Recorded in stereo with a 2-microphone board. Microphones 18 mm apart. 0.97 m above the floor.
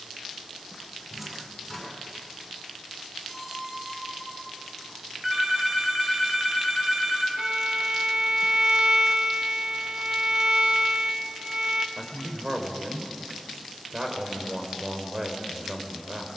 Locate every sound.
1.0 s a cupboard door: 15° right (ahead or behind), 7 m
3.3 s a violin: 10° right (ahead or behind), 5.5 m
5.2 s a phone ringing: 20° right (ahead or behind), 3 m
7.4 s a violin: 50° right (ahead or behind), 1.2 m
12.0 s a man speaking: 35° right (ahead or behind), 3.5 m